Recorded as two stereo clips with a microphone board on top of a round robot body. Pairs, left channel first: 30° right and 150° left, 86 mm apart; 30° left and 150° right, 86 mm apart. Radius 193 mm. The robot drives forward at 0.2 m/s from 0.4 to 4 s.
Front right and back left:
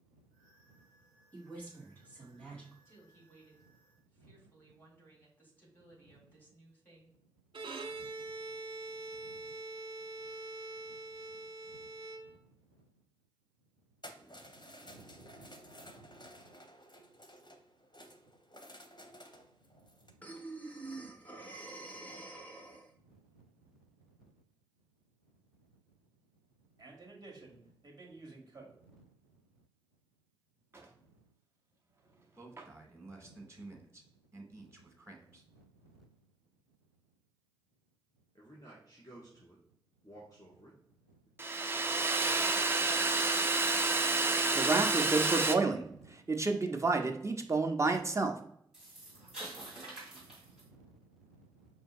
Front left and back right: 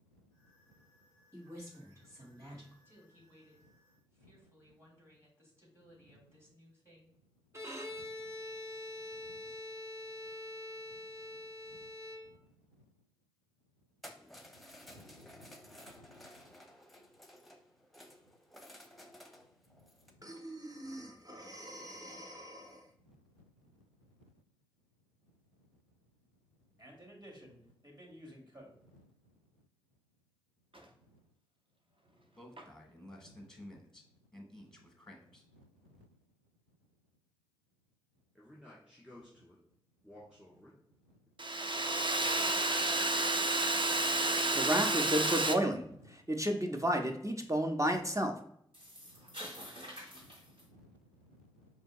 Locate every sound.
1.3 s a woman speaking: 95° right, 2.5 m; by 2.8 s 105° right, 2.5 m
2.9 s a woman speaking: 85° right, 2.5 m; by 7.2 s 95° right, 2.5 m
7.5 s a violin: 150° left, 0.6 m
14.0 s keys jangling: 60° right, 0.6 m
20.2 s breathing: 100° right, 0.7 m
26.8 s a man speaking: straight behind, 1.9 m
30.7 s a drawer: 150° right, 0.8 m
32.4 s a man speaking: 115° left, 1.3 m
38.4 s a man speaking: 70° right, 1.7 m
41.4 s a hair dryer: 150° right, 0.6 m
44.5 s a man speaking: straight behind, 0.8 m
48.7 s an explosion: 125° right, 2.5 m